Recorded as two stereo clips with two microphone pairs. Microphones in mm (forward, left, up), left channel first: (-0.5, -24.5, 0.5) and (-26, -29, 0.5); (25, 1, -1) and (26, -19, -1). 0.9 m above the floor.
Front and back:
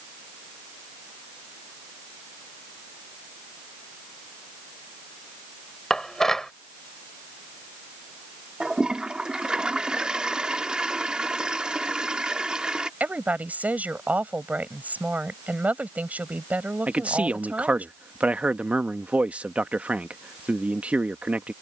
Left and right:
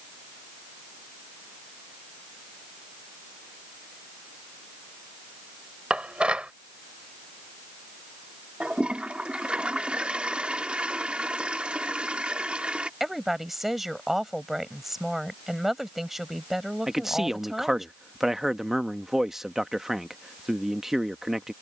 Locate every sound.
5.9 s dishes clattering: 60° right
8.6 s a toilet flushing: 110° right
13.0 s a woman speaking: 165° right
16.9 s a man speaking: 155° right